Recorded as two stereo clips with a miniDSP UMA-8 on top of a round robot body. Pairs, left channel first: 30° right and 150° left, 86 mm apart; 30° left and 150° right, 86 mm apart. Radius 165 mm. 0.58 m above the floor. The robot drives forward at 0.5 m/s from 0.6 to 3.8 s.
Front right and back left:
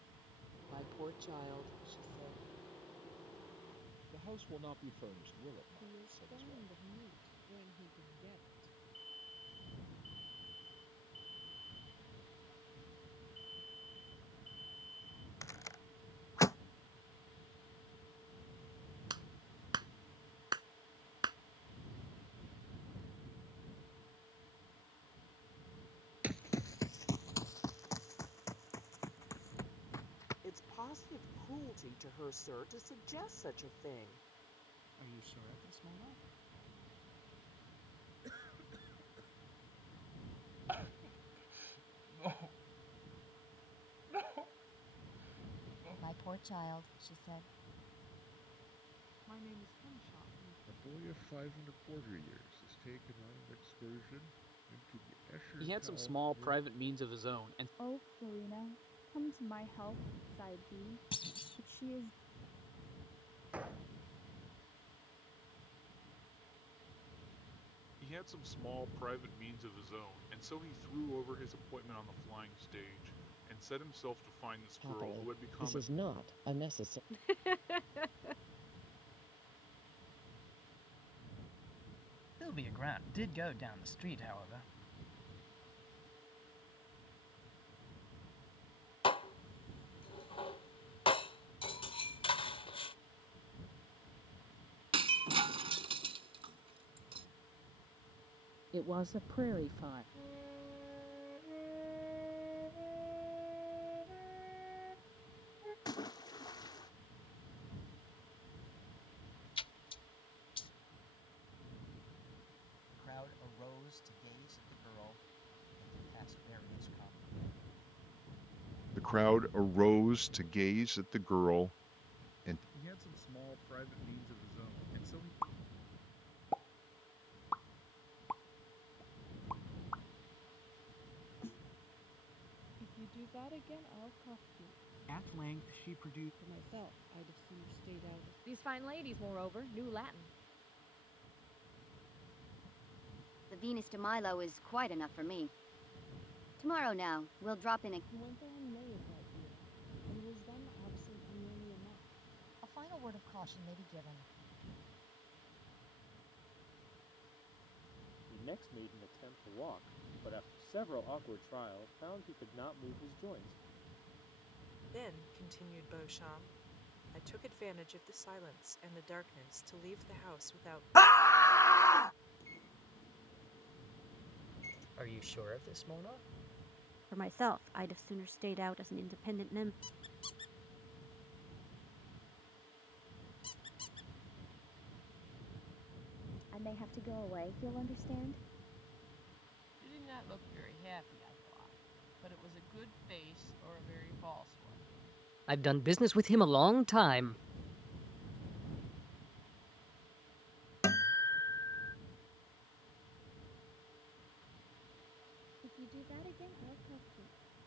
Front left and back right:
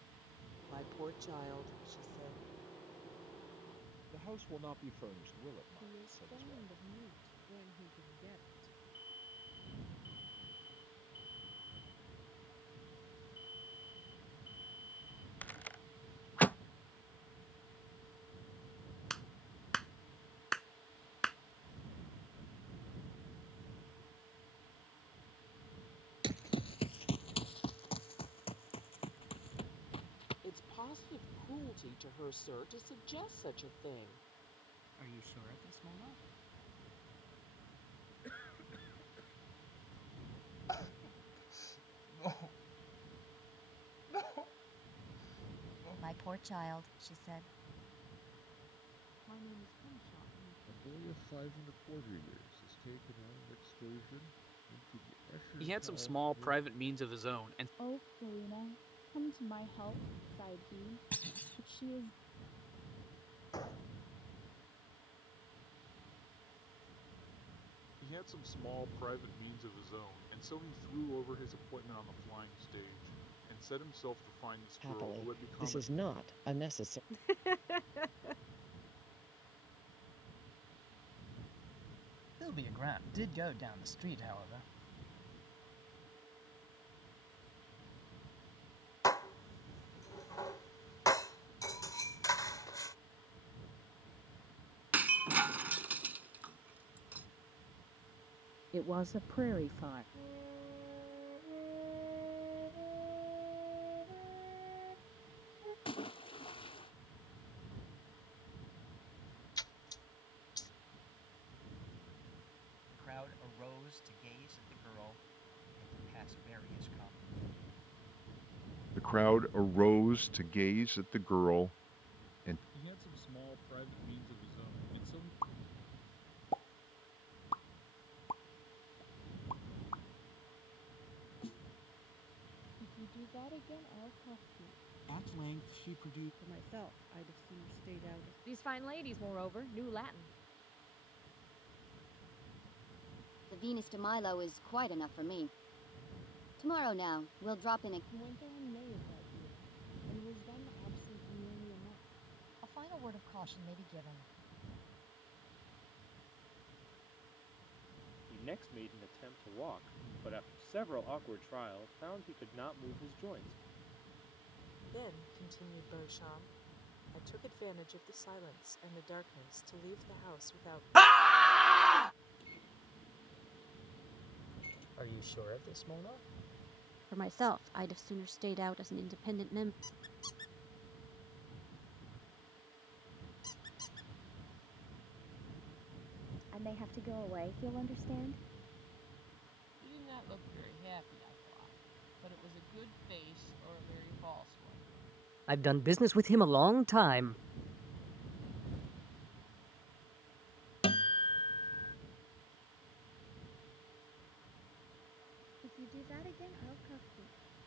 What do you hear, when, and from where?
0.7 s a woman speaking: 165° left; by 2.4 s 170° left
4.1 s a man speaking: 145° left
5.8 s a woman speaking: 160° left
8.9 s an alarm: 60° left
15.4 s a rattle: 30° right
19.1 s a clap: 115° left
26.2 s running footsteps: 140° right; by 30.3 s 25° left
30.4 s a woman speaking: 25° left
35.0 s a man speaking: 145° left
38.2 s a cough: 105° left
40.7 s crying: 85° left
46.0 s a woman speaking: 60° right
49.3 s a woman speaking: 65° left
50.7 s a man speaking: 70° left
55.6 s a man speaking: 125° left
57.8 s a woman speaking: 30° left
61.1 s a clunk: 40° right
63.5 s a gunshot: 75° left
68.0 s a man speaking: 60° left
74.8 s a woman speaking: 125° left
77.1 s laughter: 20° left
82.4 s a man speaking: 105° right
89.0 s dishes clattering: 20° right
94.9 s breaking glass: 140° left
98.7 s a woman speaking: 165° left
100.1 s a flute: 125° right
105.8 s a splash: 15° left
109.6 s a splash: 15° right
112.9 s a man speaking: 70° right
119.0 s a man speaking: 70° left
122.7 s a man speaking: 25° left
125.4 s a pop: 45° left
131.4 s a snare drum: 35° left
132.8 s a woman speaking: 60° left
135.1 s a man speaking: 40° left
136.4 s a woman speaking: 145° left
138.5 s a woman speaking: 95° left
143.5 s a woman speaking: 45° left
148.1 s a woman speaking: 5° left
152.6 s a woman speaking: 170° right
158.3 s a man speaking: 45° right
164.9 s a woman speaking: 65° left
170.9 s a scream: 65° right
172.4 s a microwave: 25° left
175.0 s a man speaking: 65° left
177.1 s a woman speaking: 155° right
179.8 s a squeak: 10° right
186.5 s a woman speaking: 85° right
189.8 s a woman speaking: 125° right
195.5 s a man speaking: 135° right
200.8 s a guitar: 30° left
205.6 s a woman speaking: 150° left